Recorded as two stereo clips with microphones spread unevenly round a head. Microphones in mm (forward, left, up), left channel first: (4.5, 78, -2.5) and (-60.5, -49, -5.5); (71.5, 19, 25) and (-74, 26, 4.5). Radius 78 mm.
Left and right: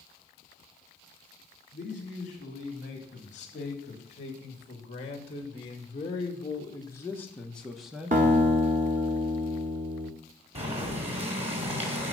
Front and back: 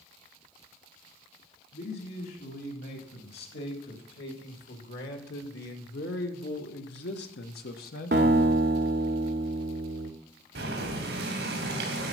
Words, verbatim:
These usually make the mistake of taking for granted the invariable existence of sentiment.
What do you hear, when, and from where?
1.7 s a man speaking: 15° left, 4 m; by 8.6 s 50° right, 1.0 m
8.1 s a guitar: 150° right, 1.6 m
10.6 s boiling: 165° right, 3 m